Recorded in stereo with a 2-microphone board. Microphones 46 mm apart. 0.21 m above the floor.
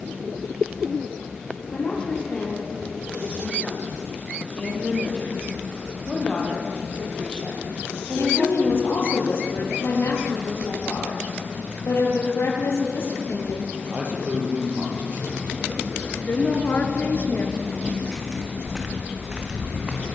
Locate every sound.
1.7 s a woman speaking: 25° left (ahead or behind), 9.5 m; by 9.2 s 20° left (ahead or behind), 5.5 m
8.2 s a woman speaking: 65° left (ahead or behind), 6.5 m
13.9 s a man speaking: 35° right (ahead or behind), 6.5 m
16.3 s a woman speaking: 45° left (ahead or behind), 3.5 m
17.6 s footsteps: centre (ahead or behind), 4.5 m; by 20.1 s 20° right (ahead or behind), 5 m